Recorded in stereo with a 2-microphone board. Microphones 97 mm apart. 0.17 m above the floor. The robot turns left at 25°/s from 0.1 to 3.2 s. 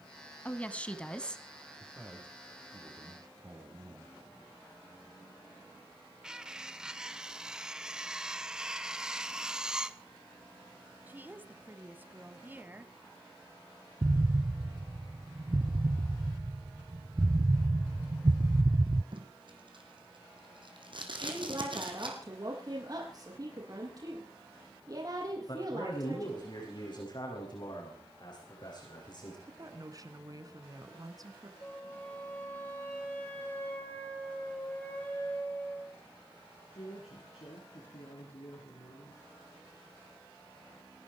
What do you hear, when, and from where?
0.5 s a woman speaking: 15° left (ahead or behind), 1.2 m; by 1.4 s 5° left (ahead or behind), 1.2 m
1.8 s a man speaking: 5° right, 5 m; by 4.1 s 40° right, 5 m
6.2 s cutlery clinking: 10° right (ahead or behind), 0.7 m
11.1 s a woman speaking: 20° right (ahead or behind), 1.0 m
14.0 s an explosion: 45° right (ahead or behind), 0.6 m
19.1 s tape being pulled: 55° right (ahead or behind), 3 m
21.2 s a woman speaking: 40° right (ahead or behind), 7.5 m
25.5 s a man speaking: 50° left (ahead or behind), 8.5 m
29.5 s a woman speaking: 40° right (ahead or behind), 1.5 m
31.6 s a flute: 20° left (ahead or behind), 6.5 m
36.7 s a woman speaking: 65° left (ahead or behind), 4.5 m